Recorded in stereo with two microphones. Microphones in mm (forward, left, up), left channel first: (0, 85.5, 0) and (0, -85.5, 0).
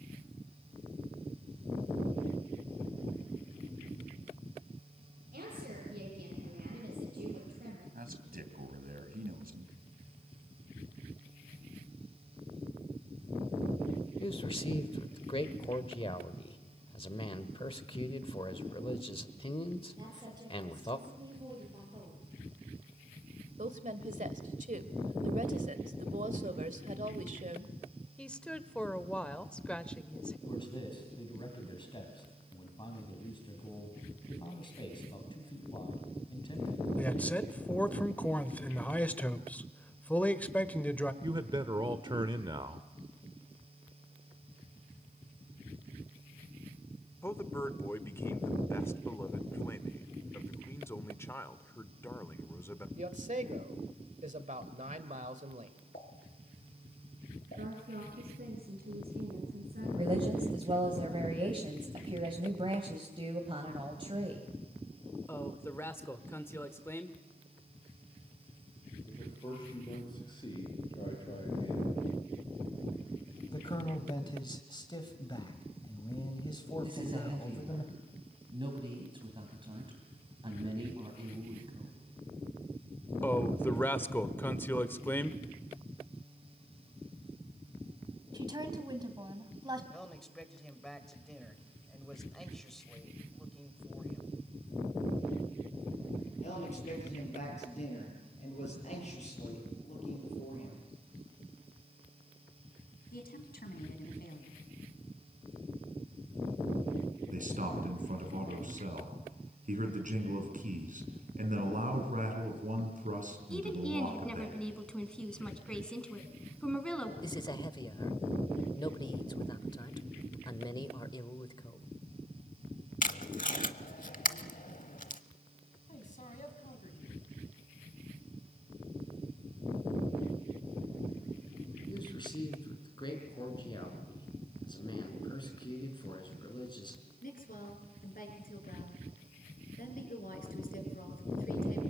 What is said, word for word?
That's Dick over there. He knows him. He was received with great cordiality as a man persecuted for his religious opinions, and without... Both men possessed, too, the reticence the Borlsovers had always shown. He stood for a while, scratching his... Where's this? They directed their steps, and when finally they reached their goal, they found a space about two feet wide, intended... They had set forth from Corinth in the highest hopes, fully expecting to drive... You had better all turn in now. How the bird boy became the best beloved playmate of the queen's only child, her darling Rosabella. The Otsego is about nine miles in length. Religions, as well as their variations, appear as new branches do upon an old tree. Oh, the rascal, Conseil exclaimed. If at first you don't succeed, try, try again. The colonel bent his stiff back and ran his forefinger over the... Nobody is without a talent, and many are illegal. Oh, the rascal, Conseil exclaimed. She turned to Winterbourne. Flushed. Helen expected him back to dinner and was anxiously looking for him. Helen expected him back to dinner and was anxiously looking for him. The attempt terminated in a failure. They stopped in front of Otto's cell. He heard the jingle of keys, and then a loud rattle of one thrust. Even Anne had never been able to infuse much grace into it. For Marilla... This is a heavy iron. Nobody eats with appetite, and many are ill with cold. Hey, sorry, I've conquered you. He was received with great cordiality as a man persecuted for his religious... Mix well and bake until brown. Then beat the whites to a stiff froth with three tablespoons.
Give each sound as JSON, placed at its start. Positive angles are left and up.
{"t": 5.3, "sound": "a woman speaking", "side_deg": -55, "distance_m": 8.0}
{"t": 7.9, "sound": "a man speaking", "side_deg": -65, "distance_m": 3.0}
{"t": 14.2, "sound": "a man speaking", "side_deg": 35, "distance_m": 1.2}
{"t": 20.0, "sound": "a woman speaking", "side_deg": -25, "distance_m": 9.0}
{"t": 23.6, "sound": "a woman speaking", "side_deg": -50, "distance_m": 1.6}
{"t": 28.2, "sound": "a woman speaking", "side_deg": 5, "distance_m": 1.1}
{"t": 30.5, "sound": "a man speaking", "side_deg": 30, "distance_m": 3.0}
{"t": 37.0, "sound": "a man speaking", "side_deg": 10, "distance_m": 1.2}
{"t": 41.2, "sound": "a man speaking", "side_deg": -30, "distance_m": 0.8}
{"t": 47.2, "sound": "a man speaking", "side_deg": 15, "distance_m": 0.9}
{"t": 53.0, "sound": "a man speaking", "side_deg": -50, "distance_m": 1.6}
{"t": 55.9, "sound": "a pop", "side_deg": 85, "distance_m": 6.5}
{"t": 57.5, "sound": "a woman speaking", "side_deg": -60, "distance_m": 4.5}
{"t": 60.0, "sound": "a woman speaking", "side_deg": -35, "distance_m": 2.5}
{"t": 65.3, "sound": "a man speaking", "side_deg": 15, "distance_m": 1.3}
{"t": 69.1, "sound": "a man speaking", "side_deg": 30, "distance_m": 8.0}
{"t": 73.5, "sound": "a man speaking", "side_deg": 30, "distance_m": 1.9}
{"t": 76.8, "sound": "a man speaking", "side_deg": -30, "distance_m": 3.0}
{"t": 83.2, "sound": "a man speaking", "side_deg": 10, "distance_m": 1.1}
{"t": 88.3, "sound": "a woman speaking", "side_deg": -25, "distance_m": 2.5}
{"t": 89.9, "sound": "a man speaking", "side_deg": 0, "distance_m": 2.0}
{"t": 96.4, "sound": "a man speaking", "side_deg": 45, "distance_m": 8.0}
{"t": 103.1, "sound": "a woman speaking", "side_deg": 70, "distance_m": 3.5}
{"t": 107.3, "sound": "a man speaking", "side_deg": -50, "distance_m": 4.5}
{"t": 113.5, "sound": "a woman speaking", "side_deg": 5, "distance_m": 3.5}
{"t": 117.2, "sound": "a man speaking", "side_deg": 25, "distance_m": 1.1}
{"t": 123.0, "sound": "tape being pulled", "side_deg": 55, "distance_m": 0.8}
{"t": 125.9, "sound": "a man speaking", "side_deg": 50, "distance_m": 3.5}
{"t": 131.9, "sound": "a man speaking", "side_deg": 30, "distance_m": 5.0}
{"t": 137.2, "sound": "a woman speaking", "side_deg": 60, "distance_m": 5.5}